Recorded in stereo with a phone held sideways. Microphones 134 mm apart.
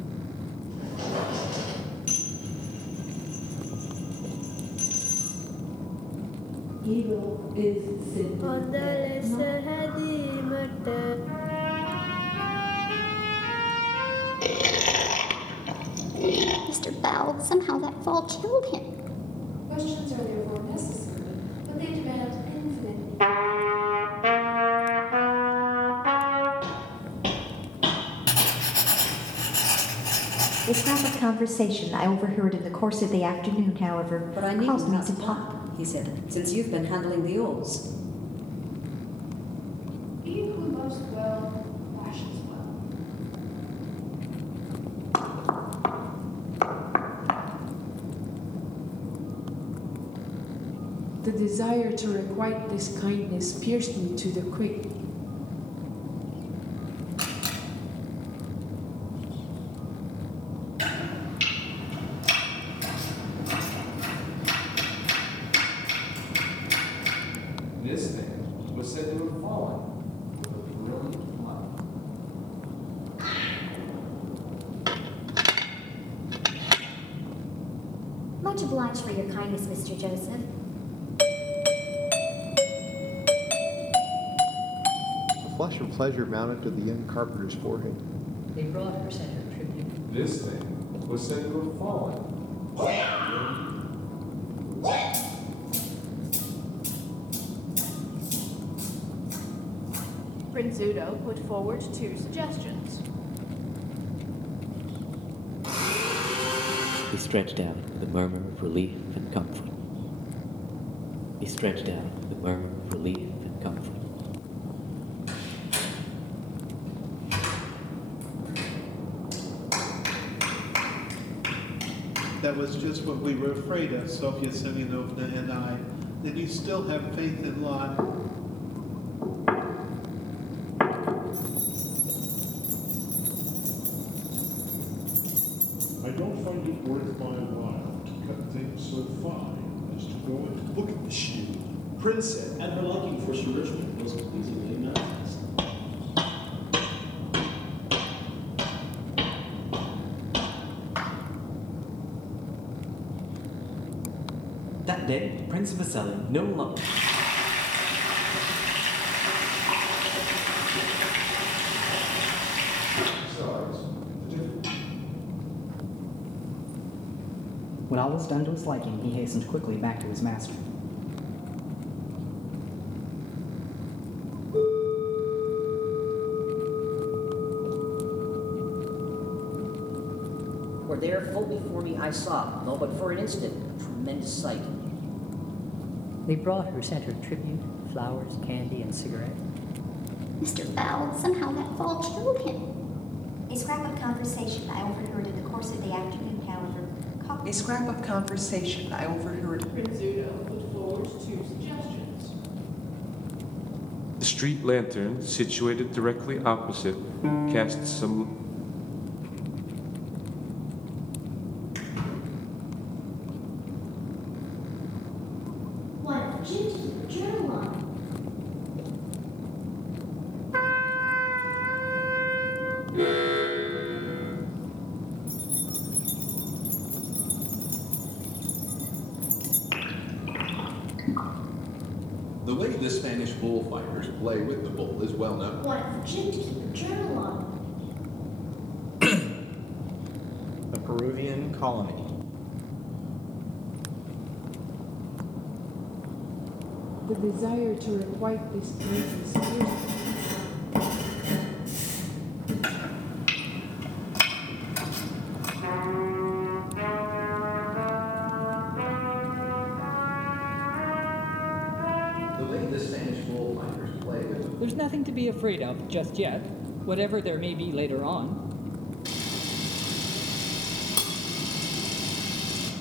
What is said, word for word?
හොඳ ලෙස හැදීමට Mister Bell, somehow that fall killed him. Questions are therefore necessary, but they demand infinite. It's not a conversation I overheard in the course of the afternoon, however, but I caused me to pop. He said, since you've been handling the oars. He who loves well, fashions well. The desire to requite this kindness pierced me to the quick. This thing was said to have fallen with a brilliant light. Much obliged for your kindness, Mister Joseph. A flush of pleasure mounted to the young carpenter's forehead. They brought her center tribute. This thing was said to have fallen. Prince Udo put forward two suggestions. He stretched out with a murmur of relief and comfort. He stretched out with a murmur of relief and comfort. That was just what we were afraid of, Sofia Semyonovna and I. That you still have faith in life. I don't find it worth my while to cut things so fine as to go and look at the shield. Princess and her liking for Sir Richmond was pleasingly manifest. That day, the Prince of Vasselli no longer. When all was done to his liking, he hastened quickly back to his master. For there, full before me, I saw, though but for an instant, a tremendous sight. They brought her sent her tribute, flowers, candy, and cigarette. Mister Bell, somehow that fall killed him. A scrap of conversation I overheard in the course of the afternoon, however. A scrap of conversation I overheard. Prince Udo put forward two suggestions. The street lantern, situated directly opposite, cast some. What gentle journal? The way the Spanish bullfighters play with the bull is well known. What for Jim to keep a journal on? A Peruvian colony. The desire to requite this kindness pierced. There's nothing to be afraid of just yet, whatever there may be later on.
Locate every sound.
0.7 s a squeak: 75° right (ahead or behind), 5.5 m
2.1 s dishes clattering: 75° right (ahead or behind), 2.5 m
6.8 s a woman speaking: 75° right (ahead or behind), 6 m
8.4 s singing: 25° left (ahead or behind), 0.7 m
11.3 s a trumpet: 85° right, 6 m
14.4 s chewing: 75° left (ahead or behind), 0.9 m
16.7 s a woman speaking: 30° left (ahead or behind), 0.6 m
19.7 s a woman speaking: 80° right, 6.5 m
23.2 s a trumpet: 65° right (ahead or behind), 1.5 m
26.6 s footsteps: 70° right (ahead or behind), 7 m
28.3 s writing: 30° left (ahead or behind), 1.3 m
30.7 s a woman speaking: centre (ahead or behind), 0.9 m
34.4 s a woman speaking: 50° right (ahead or behind), 2.0 m
40.2 s a woman speaking: 85° right, 8 m
45.1 s knocking: 55° left (ahead or behind), 1.1 m
51.2 s a woman speaking: 25° right (ahead or behind), 1.6 m
57.2 s a camera shutter: 35° right (ahead or behind), 3 m
60.8 s chopping: 60° right (ahead or behind), 7 m
67.8 s a man speaking: 80° right, 7.5 m
73.2 s laughter: 85° right, 7.5 m
74.9 s a dropped coin: 30° right (ahead or behind), 0.5 m
78.4 s a woman speaking: 25° right (ahead or behind), 1.9 m
81.2 s a doorbell: 15° left (ahead or behind), 0.7 m
85.4 s a man speaking: 30° right (ahead or behind), 0.6 m
88.5 s a man speaking: 5° left (ahead or behind), 3 m
90.1 s a man speaking: 40° right (ahead or behind), 4.5 m
92.8 s a shout: 75° right (ahead or behind), 7.5 m
95.1 s a dropped coin: 80° right, 3.5 m
100.5 s a woman speaking: 20° right (ahead or behind), 1.1 m
105.6 s a blender: 40° right (ahead or behind), 3 m
107.1 s a man speaking: 50° right (ahead or behind), 0.6 m
111.4 s a man speaking: 50° right (ahead or behind), 1.1 m
115.3 s a door slam: 60° right (ahead or behind), 4.5 m
119.3 s a clap: 55° right (ahead or behind), 5 m
122.4 s a man speaking: 45° right (ahead or behind), 1.9 m
128.0 s knocking: 5° left (ahead or behind), 1.7 m
131.3 s keys jangling: 70° right (ahead or behind), 5 m
136.0 s a man speaking: 60° right (ahead or behind), 1.4 m
140.7 s a man speaking: 80° right, 2.5 m
142.6 s a man speaking: 75° right (ahead or behind), 7.5 m
144.9 s footsteps: 5° left (ahead or behind), 1.4 m; by 150.5 s 55° right (ahead or behind), 6.5 m
150.9 s a clap: 20° right (ahead or behind), 3.5 m
154.9 s a man speaking: 40° right (ahead or behind), 1.4 m
156.8 s frying: 80° right, 2.5 m
163.2 s a man speaking: 75° right (ahead or behind), 5.5 m
164.6 s a snare drum: 80° right, 7 m
167.9 s a man speaking: 45° left (ahead or behind), 0.7 m
174.5 s a bell: 80° right, 8 m
180.9 s a man speaking: 30° right (ahead or behind), 1.6 m
186.3 s a man speaking: 15° left (ahead or behind), 0.7 m
190.4 s a woman speaking: 10° left (ahead or behind), 1.9 m
193.5 s a woman speaking: 25° left (ahead or behind), 3 m
197.4 s a woman speaking: centre (ahead or behind), 2 m
199.7 s a woman speaking: 75° right (ahead or behind), 8 m
204.2 s a man speaking: 10° left (ahead or behind), 0.6 m
207.2 s a piano: 10° right (ahead or behind), 2.5 m
211.8 s a splash: 55° right (ahead or behind), 2 m
216.0 s a woman speaking: 65° right (ahead or behind), 7 m
220.5 s a trumpet: 25° right (ahead or behind), 0.6 m
222.9 s an alarm: 80° right, 2 m
225.3 s keys jangling: 15° right (ahead or behind), 1.6 m
229.7 s a gasp: 40° left (ahead or behind), 2 m
232.5 s a man speaking: 50° right (ahead or behind), 1.6 m
235.6 s a woman speaking: 85° right, 4.5 m
239.0 s throat clearing: 5° right (ahead or behind), 0.8 m
240.7 s a man speaking: 25° right (ahead or behind), 0.9 m
247.1 s a woman speaking: 40° right (ahead or behind), 0.8 m
248.8 s writing: 80° right, 3.5 m
252.6 s chopping: 20° left (ahead or behind), 1.8 m
255.6 s a trumpet: 85° right, 5.5 m
262.4 s a man speaking: 40° right (ahead or behind), 3 m
264.6 s a man speaking: 55° right (ahead or behind), 0.6 m
269.1 s a camera shutter: 30° left (ahead or behind), 2 m